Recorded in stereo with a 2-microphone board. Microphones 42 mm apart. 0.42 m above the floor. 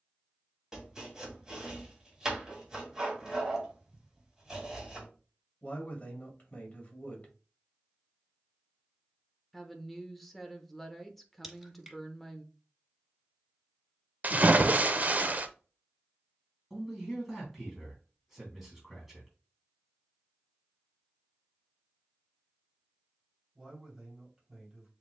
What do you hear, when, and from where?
0.7 s chopping: 10° right (ahead or behind), 2.5 m
5.6 s a man speaking: 35° left (ahead or behind), 1.7 m
9.5 s a woman speaking: 5° left (ahead or behind), 0.8 m
11.4 s a crack: 10° right (ahead or behind), 1.2 m
14.2 s a splash: 45° right (ahead or behind), 0.5 m
16.7 s a man speaking: centre (ahead or behind), 3.5 m
23.6 s a man speaking: 10° right (ahead or behind), 2.5 m